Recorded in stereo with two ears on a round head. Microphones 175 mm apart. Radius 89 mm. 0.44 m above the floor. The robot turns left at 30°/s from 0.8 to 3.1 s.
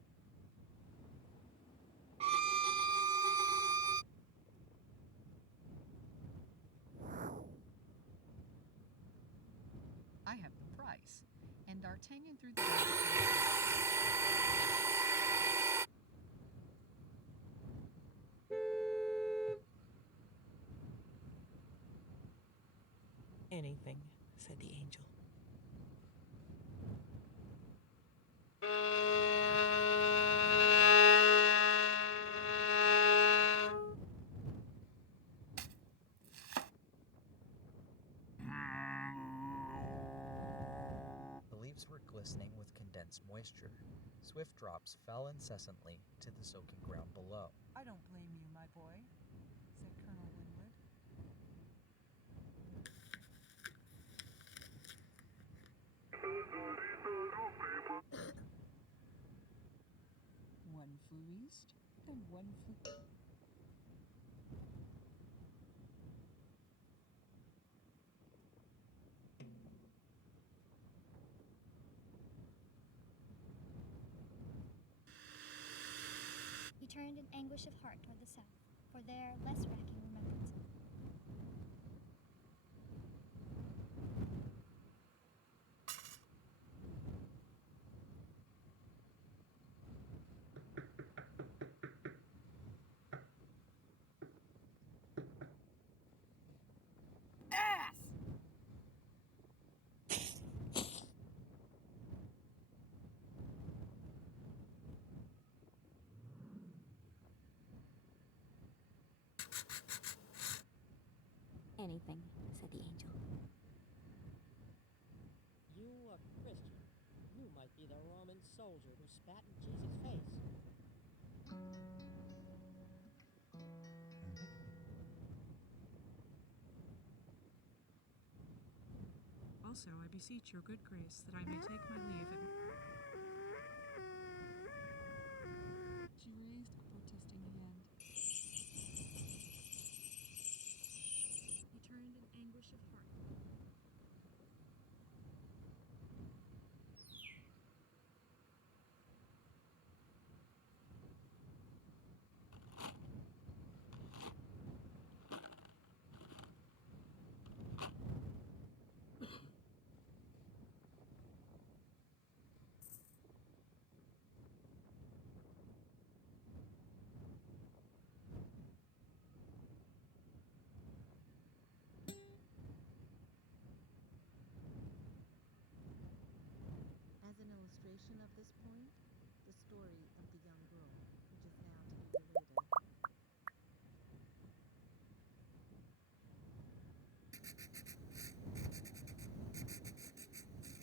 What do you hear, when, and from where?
2.2 s a violin: 30° right (ahead or behind); by 4.0 s 20° right (ahead or behind)
6.9 s a whoosh: 45° right (ahead or behind)
10.3 s a woman speaking: 65° right (ahead or behind)
12.6 s a blender: 15° right (ahead or behind)
18.5 s a car horn: centre (ahead or behind)
23.5 s a woman speaking: 35° left (ahead or behind)
28.6 s a violin: 70° left (ahead or behind)
35.6 s chopping: 80° right
38.4 s singing: 5° left (ahead or behind)
41.5 s a man speaking: 20° left (ahead or behind)
47.8 s a woman speaking: 15° right (ahead or behind)
52.9 s chewing: 60° left (ahead or behind)
56.1 s singing: 20° right (ahead or behind)
58.1 s a cough: 65° left (ahead or behind)
60.6 s a woman speaking: 25° left (ahead or behind)
62.9 s a cowbell: 25° left (ahead or behind)
69.4 s a snare drum: 55° left (ahead or behind)
75.1 s a hair dryer: 55° right (ahead or behind)
76.8 s a woman speaking: 40° left (ahead or behind)
85.9 s dishes clattering: 65° right (ahead or behind)
90.6 s knocking: 70° right (ahead or behind)
97.4 s a shout: 5° left (ahead or behind)
100.1 s footsteps: 45° right (ahead or behind); by 101.1 s 45° left (ahead or behind)
105.6 s a whoosh: 5° right (ahead or behind)
109.4 s writing: 75° left (ahead or behind)
111.8 s a woman speaking: 20° left (ahead or behind)
115.7 s a man speaking: 40° left (ahead or behind)
121.5 s a guitar: 20° left (ahead or behind)
124.2 s breathing: centre (ahead or behind)
129.6 s a woman speaking: 65° left (ahead or behind)
131.5 s a squeak: 65° left (ahead or behind)
136.2 s a woman speaking: 25° left (ahead or behind)
138.0 s a drill: 40° left (ahead or behind)
141.7 s a woman speaking: 45° right (ahead or behind)
147.0 s a bird: 10° right (ahead or behind)
152.5 s a rattle: 80° left
159.2 s a cough: 30° left (ahead or behind)
162.8 s a dropped coin: 90° left
172.1 s a guitar: 30° left (ahead or behind)
177.2 s a woman speaking: 65° right (ahead or behind)
182.1 s a pop: 55° right (ahead or behind)
187.3 s writing: 20° right (ahead or behind)